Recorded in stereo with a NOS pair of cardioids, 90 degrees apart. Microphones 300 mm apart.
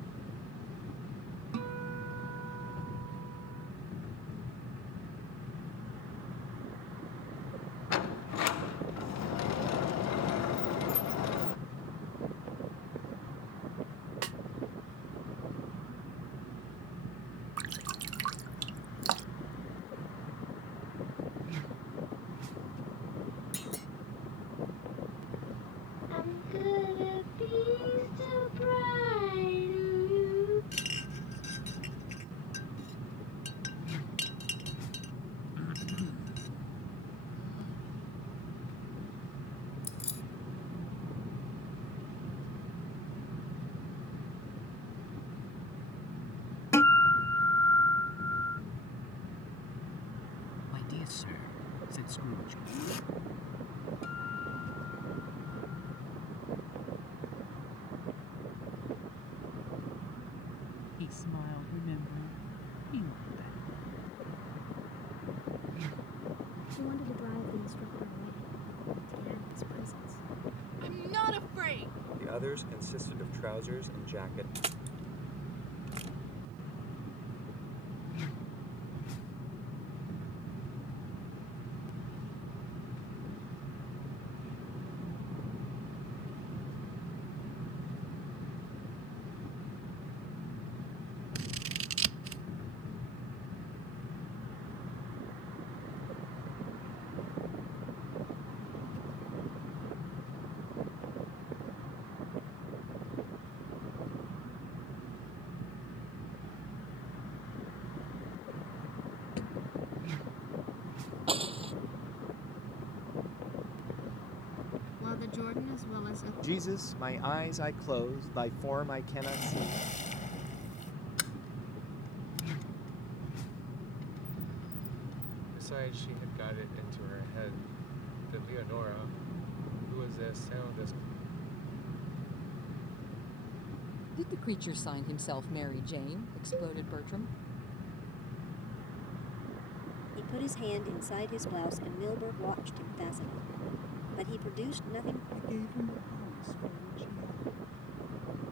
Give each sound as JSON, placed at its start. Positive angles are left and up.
{"t": 1.5, "sound": "a guitar", "azimuth_deg": -65}
{"t": 7.9, "sound": "a sliding door", "azimuth_deg": 60}
{"t": 14.2, "sound": "a snare drum", "azimuth_deg": -55}
{"t": 17.6, "sound": "dripping", "azimuth_deg": -55}
{"t": 23.5, "sound": "a clunk", "azimuth_deg": 0}
{"t": 26.1, "sound": "singing", "azimuth_deg": 60}
{"t": 30.7, "sound": "a clink", "azimuth_deg": 20}
{"t": 35.6, "sound": "breathing", "azimuth_deg": 50}
{"t": 39.8, "sound": "keys jangling", "azimuth_deg": 20}
{"t": 46.7, "sound": "a guitar", "azimuth_deg": 10}
{"t": 50.7, "sound": "a man speaking", "azimuth_deg": 65}
{"t": 52.6, "sound": "a zipper", "azimuth_deg": 65}
{"t": 54.0, "sound": "a guitar", "azimuth_deg": 60}
{"t": 61.0, "sound": "a woman speaking", "azimuth_deg": 50}
{"t": 66.7, "sound": "a woman speaking", "azimuth_deg": 40}
{"t": 70.8, "sound": "a shout", "azimuth_deg": -65}
{"t": 72.2, "sound": "a man speaking", "azimuth_deg": -10}
{"t": 74.5, "sound": "crushing", "azimuth_deg": -20}
{"t": 91.3, "sound": "scissors", "azimuth_deg": -45}
{"t": 109.4, "sound": "a thud", "azimuth_deg": 50}
{"t": 111.3, "sound": "breaking glass", "azimuth_deg": -20}
{"t": 115.0, "sound": "a woman speaking", "azimuth_deg": 35}
{"t": 116.4, "sound": "a man speaking", "azimuth_deg": 10}
{"t": 119.2, "sound": "a splash", "azimuth_deg": 25}
{"t": 121.2, "sound": "a sliding door", "azimuth_deg": 45}
{"t": 125.5, "sound": "a man speaking", "azimuth_deg": -55}
{"t": 134.2, "sound": "a woman speaking", "azimuth_deg": 15}
{"t": 136.5, "sound": "a cowbell", "azimuth_deg": -35}
{"t": 140.2, "sound": "a woman speaking", "azimuth_deg": 25}
{"t": 145.3, "sound": "a woman speaking", "azimuth_deg": 25}